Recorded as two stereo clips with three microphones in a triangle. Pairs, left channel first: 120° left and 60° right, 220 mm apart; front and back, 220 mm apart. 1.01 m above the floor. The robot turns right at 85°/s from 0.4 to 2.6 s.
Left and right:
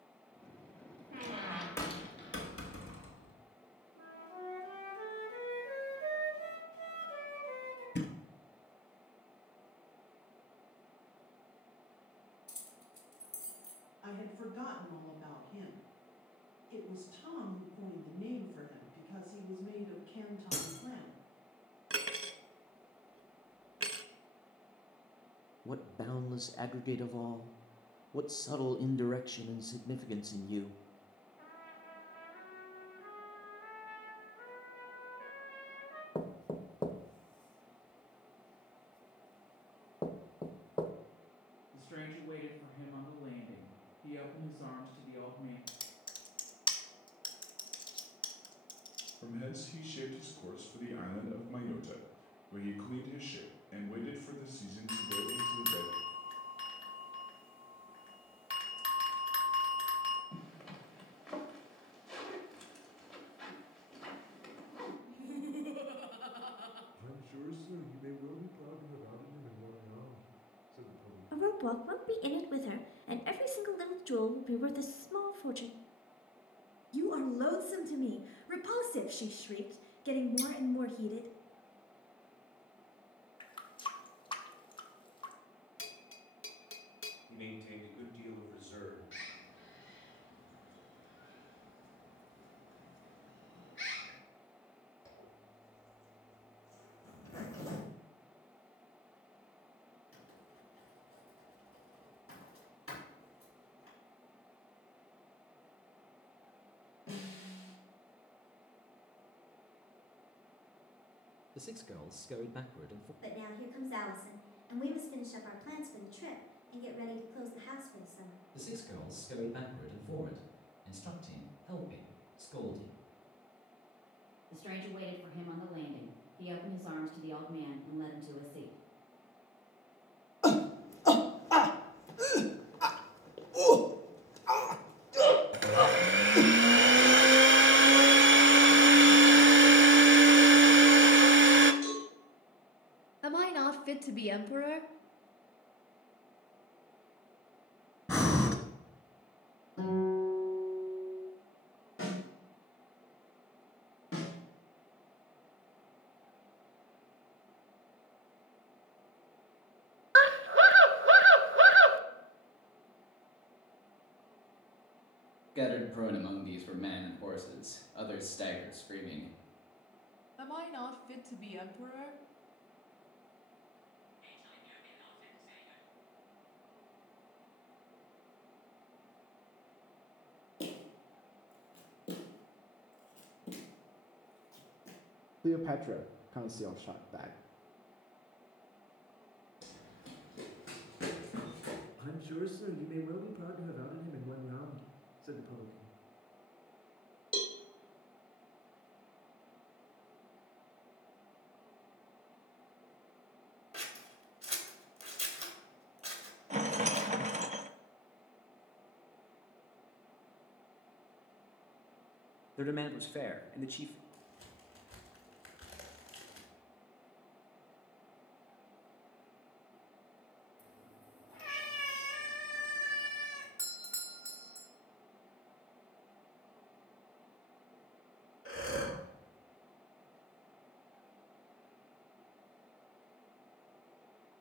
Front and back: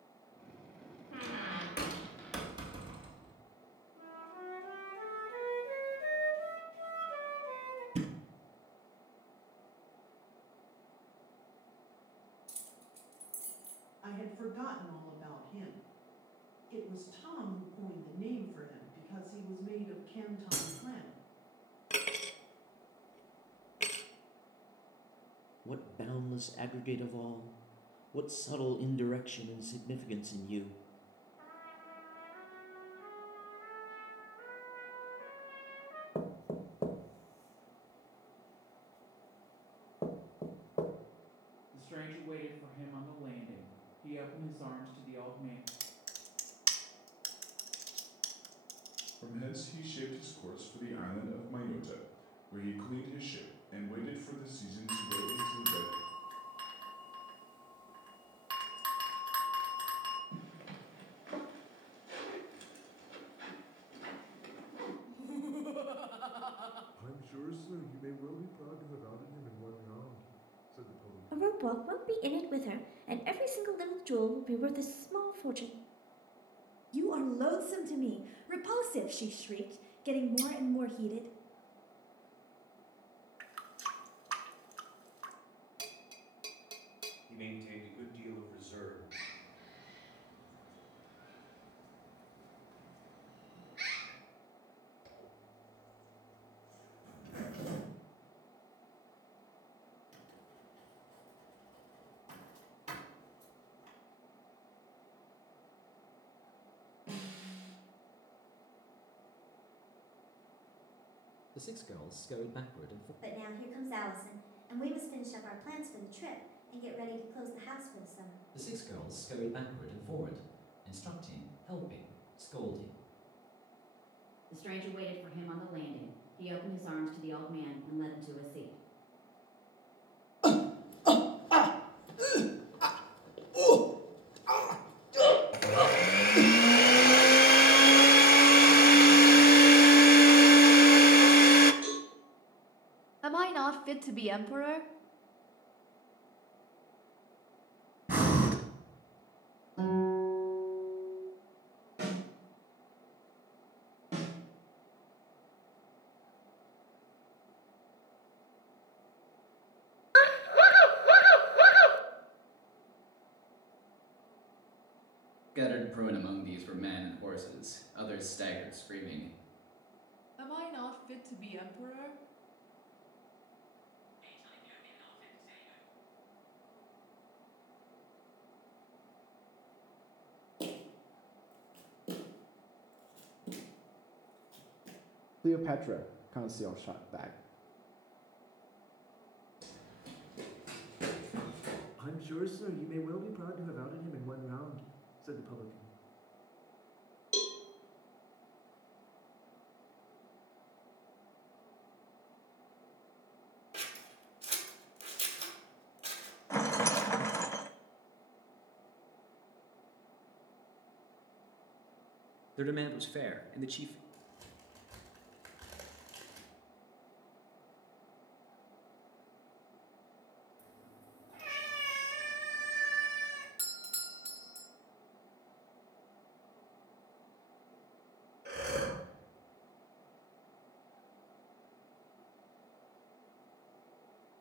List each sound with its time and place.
1.1 s a squeak: 15° right, 1.4 m; by 3.4 s 110° left, 1.4 m
4.0 s a flute: 115° left, 4.5 m
8.0 s a thud: 125° left, 1.5 m
12.5 s keys jangling: 120° left, 1.9 m
14.0 s a woman speaking: 95° left, 5.5 m
20.5 s breaking glass: straight behind, 3.5 m
21.9 s cutlery clinking: 60° right, 0.7 m
25.6 s a man speaking: 45° left, 0.6 m
31.4 s a trumpet: 80° left, 2.5 m
36.1 s knocking: 50° left, 0.8 m
41.7 s a woman speaking: 120° left, 1.7 m
45.7 s typing on a keyboard: 175° right, 0.9 m
49.2 s a man speaking: 65° left, 1.9 m
54.9 s a doorbell: 115° right, 1.9 m
60.3 s a zipper: 150° right, 2 m
65.1 s laughter: 105° right, 1.9 m
67.0 s a man speaking: 105° right, 2.5 m
71.3 s a woman speaking: 135° left, 1.0 m
76.9 s a woman speaking: 130° left, 1.3 m
80.4 s scissors: 145° left, 0.7 m
83.4 s a running tap: 175° right, 0.9 m
85.8 s a bell: 115° left, 0.8 m
87.3 s a man speaking: 130° left, 4 m
89.1 s a bird: 145° left, 1.2 m
95.0 s a zipper: 165° right, 3 m
100.1 s writing: 120° left, 5.5 m
107.1 s a snare drum: 100° left, 4.5 m
111.5 s a man speaking: 25° left, 0.7 m
113.2 s a woman speaking: 100° left, 3.5 m
118.5 s a man speaking: 90° left, 5 m
124.5 s a woman speaking: 125° right, 2.5 m
130.4 s a shout: 50° left, 0.9 m
135.5 s a blender: 40° right, 0.6 m
141.8 s a cowbell: 95° left, 3 m
143.2 s a woman speaking: 85° left, 0.9 m
148.1 s breathing: 40° left, 1.6 m
149.8 s a guitar: 110° left, 5.5 m
152.0 s a snare drum: 140° left, 5 m
154.1 s a snare drum: 120° left, 2.5 m
160.2 s a scream: 40° right, 0.6 m
165.6 s a man speaking: 175° right, 2 m
170.4 s a woman speaking: 60° left, 1.9 m
174.2 s whispering: 175° left, 5 m
180.6 s footsteps: 110° left, 2.5 m; by 185.0 s 160° right, 2.5 m
185.4 s a man speaking: 115° right, 0.7 m
189.6 s running footsteps: 140° left, 2.5 m; by 191.8 s 125° left, 4.5 m
192.0 s a man speaking: 105° right, 2.5 m
197.3 s a cowbell: 55° left, 1.4 m
203.7 s scissors: 120° right, 1.8 m
206.5 s a rattle: 70° right, 0.5 m
212.6 s a man speaking: 160° right, 0.9 m
214.1 s a crack: 105° left, 1.8 m
220.6 s a cat meowing: 155° right, 5 m
223.6 s a doorbell: 130° right, 0.9 m
228.4 s breathing: 140° left, 2 m